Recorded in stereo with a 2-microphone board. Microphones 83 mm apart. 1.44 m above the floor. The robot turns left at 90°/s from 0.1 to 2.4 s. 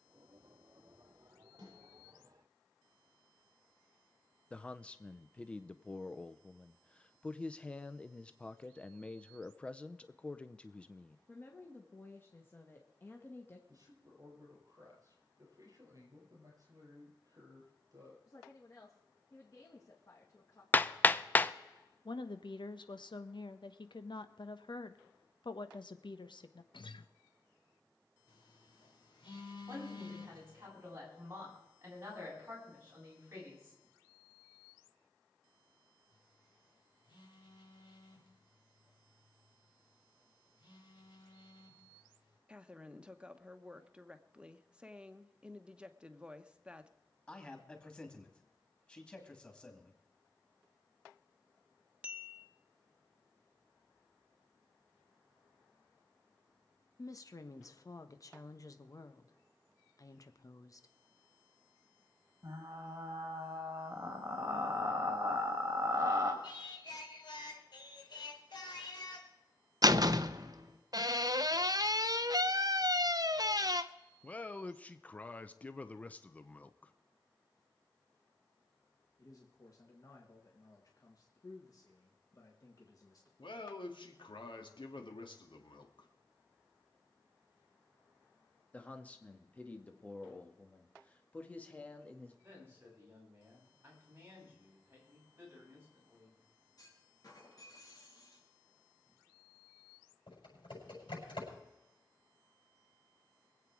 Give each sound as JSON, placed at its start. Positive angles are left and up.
{"t": 1.6, "sound": "a snare drum", "side_deg": -70, "distance_m": 10.0}
{"t": 4.5, "sound": "a man speaking", "side_deg": 15, "distance_m": 0.6}
{"t": 11.3, "sound": "a woman speaking", "side_deg": 25, "distance_m": 1.6}
{"t": 13.7, "sound": "a man speaking", "side_deg": -50, "distance_m": 7.0}
{"t": 18.3, "sound": "a woman speaking", "side_deg": 40, "distance_m": 2.5}
{"t": 20.7, "sound": "hammering", "side_deg": 25, "distance_m": 0.5}
{"t": 22.1, "sound": "a woman speaking", "side_deg": 70, "distance_m": 1.1}
{"t": 26.7, "sound": "a guitar", "side_deg": 75, "distance_m": 0.6}
{"t": 28.3, "sound": "a phone buzzing", "side_deg": 80, "distance_m": 5.0}
{"t": 29.7, "sound": "a woman speaking", "side_deg": -30, "distance_m": 9.5}
{"t": 36.1, "sound": "a phone buzzing", "side_deg": 80, "distance_m": 5.0}
{"t": 42.5, "sound": "a woman speaking", "side_deg": -15, "distance_m": 1.1}
{"t": 47.3, "sound": "a man speaking", "side_deg": 10, "distance_m": 2.5}
{"t": 52.0, "sound": "a bell", "side_deg": -20, "distance_m": 1.1}
{"t": 57.0, "sound": "a woman speaking", "side_deg": 45, "distance_m": 1.2}
{"t": 62.4, "sound": "frying", "side_deg": -35, "distance_m": 2.5}
{"t": 66.4, "sound": "singing", "side_deg": 65, "distance_m": 2.5}
{"t": 69.8, "sound": "a door slam", "side_deg": -50, "distance_m": 0.8}
{"t": 74.2, "sound": "a man speaking", "side_deg": 15, "distance_m": 0.7}
{"t": 79.2, "sound": "a man speaking", "side_deg": 45, "distance_m": 2.0}
{"t": 83.4, "sound": "a man speaking", "side_deg": 80, "distance_m": 2.5}
{"t": 88.7, "sound": "a man speaking", "side_deg": 20, "distance_m": 1.8}
{"t": 92.4, "sound": "a man speaking", "side_deg": -25, "distance_m": 8.0}
{"t": 96.8, "sound": "a clunk", "side_deg": 50, "distance_m": 6.5}
{"t": 100.3, "sound": "typing on a keyboard", "side_deg": 80, "distance_m": 7.5}